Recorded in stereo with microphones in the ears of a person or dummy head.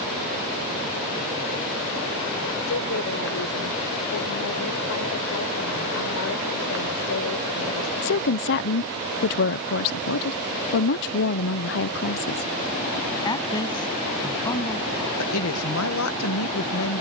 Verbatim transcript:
Silk and satin, which were, of course, imported, were much worn among the higher classes. At this, I hung up. It is my lot to meet with men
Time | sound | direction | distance
2.7 | a woman speaking | 80° left | ?
8.0 | a woman speaking | 50° left (ahead or behind) | ?
13.2 | a woman speaking | 20° left (ahead or behind) | ?
15.2 | a woman speaking | 70° left (ahead or behind) | ?